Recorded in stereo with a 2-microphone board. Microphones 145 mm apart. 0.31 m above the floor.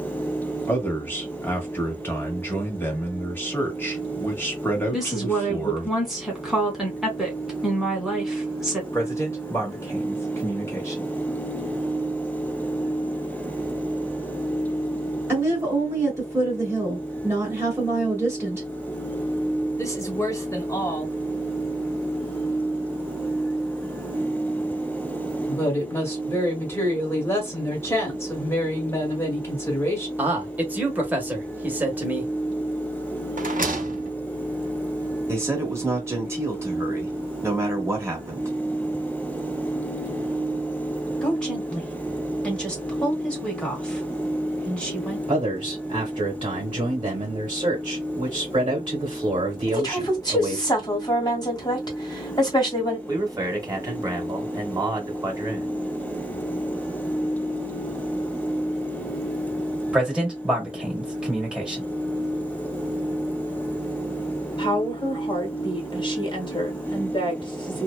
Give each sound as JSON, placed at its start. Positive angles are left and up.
{"t": 0.7, "sound": "a man speaking", "side_deg": 15, "distance_m": 1.1}
{"t": 4.9, "sound": "a woman speaking", "side_deg": -5, "distance_m": 1.3}
{"t": 8.9, "sound": "a man speaking", "side_deg": 20, "distance_m": 1.3}
{"t": 15.3, "sound": "a woman speaking", "side_deg": -15, "distance_m": 1.4}
{"t": 19.8, "sound": "a woman speaking", "side_deg": 20, "distance_m": 1.1}
{"t": 25.5, "sound": "a woman speaking", "side_deg": 15, "distance_m": 1.6}
{"t": 30.2, "sound": "a man speaking", "side_deg": -10, "distance_m": 0.9}
{"t": 33.4, "sound": "a rattle", "side_deg": -65, "distance_m": 0.6}
{"t": 35.3, "sound": "a man speaking", "side_deg": -20, "distance_m": 1.1}
{"t": 41.2, "sound": "a woman speaking", "side_deg": 5, "distance_m": 1.3}
{"t": 45.3, "sound": "a man speaking", "side_deg": -35, "distance_m": 1.1}
{"t": 49.7, "sound": "a woman speaking", "side_deg": 25, "distance_m": 1.4}
{"t": 53.1, "sound": "a man speaking", "side_deg": -25, "distance_m": 0.9}
{"t": 59.9, "sound": "a man speaking", "side_deg": -5, "distance_m": 1.6}
{"t": 64.6, "sound": "a woman speaking", "side_deg": 35, "distance_m": 1.1}